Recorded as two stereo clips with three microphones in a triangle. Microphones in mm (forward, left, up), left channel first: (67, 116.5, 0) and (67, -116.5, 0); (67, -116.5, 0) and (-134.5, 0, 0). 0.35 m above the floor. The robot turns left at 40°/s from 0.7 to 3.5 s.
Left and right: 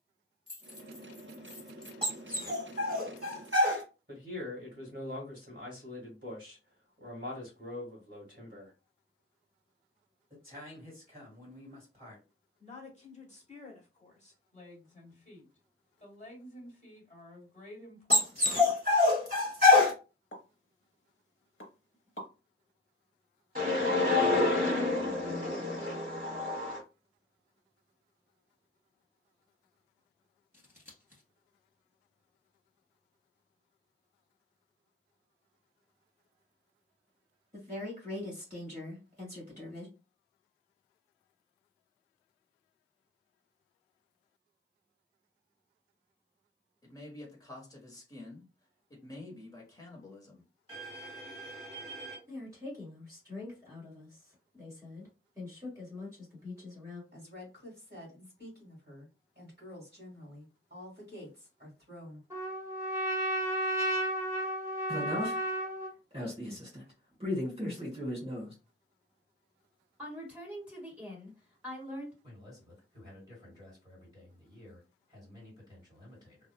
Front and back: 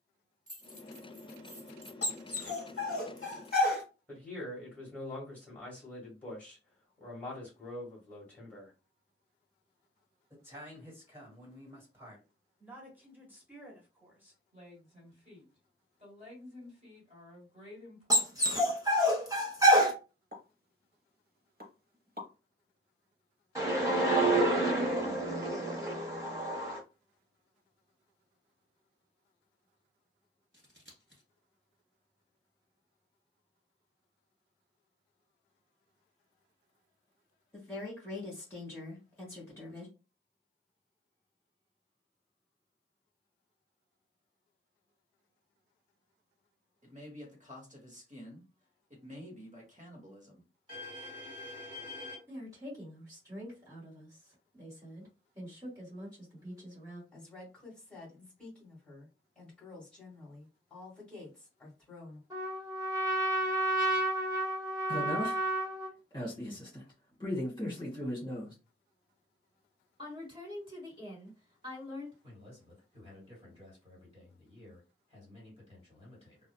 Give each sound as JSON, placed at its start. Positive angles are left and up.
{"t": 0.5, "sound": "keys jangling", "azimuth_deg": -140, "distance_m": 1.3}
{"t": 2.0, "sound": "a dog barking", "azimuth_deg": -20, "distance_m": 0.8}
{"t": 4.1, "sound": "a man speaking", "azimuth_deg": -115, "distance_m": 1.4}
{"t": 10.3, "sound": "a man speaking", "azimuth_deg": -135, "distance_m": 1.8}
{"t": 12.6, "sound": "a woman speaking", "azimuth_deg": 75, "distance_m": 1.0}
{"t": 14.5, "sound": "a woman speaking", "azimuth_deg": 120, "distance_m": 1.8}
{"t": 18.1, "sound": "a dog barking", "azimuth_deg": -135, "distance_m": 0.8}
{"t": 20.3, "sound": "a pop", "azimuth_deg": 110, "distance_m": 0.6}
{"t": 23.6, "sound": "a whoosh", "azimuth_deg": -135, "distance_m": 1.6}
{"t": 30.5, "sound": "scissors", "azimuth_deg": -170, "distance_m": 1.4}
{"t": 37.5, "sound": "a woman speaking", "azimuth_deg": -100, "distance_m": 1.4}
{"t": 46.8, "sound": "a man speaking", "azimuth_deg": 150, "distance_m": 0.9}
{"t": 50.7, "sound": "a violin", "azimuth_deg": -150, "distance_m": 2.0}
{"t": 52.3, "sound": "a woman speaking", "azimuth_deg": -150, "distance_m": 1.6}
{"t": 57.1, "sound": "a woman speaking", "azimuth_deg": -115, "distance_m": 1.5}
{"t": 62.3, "sound": "a trumpet", "azimuth_deg": -155, "distance_m": 1.3}
{"t": 64.9, "sound": "a man speaking", "azimuth_deg": -70, "distance_m": 1.4}
{"t": 70.0, "sound": "a woman speaking", "azimuth_deg": -170, "distance_m": 1.6}
{"t": 72.2, "sound": "a man speaking", "azimuth_deg": -155, "distance_m": 2.0}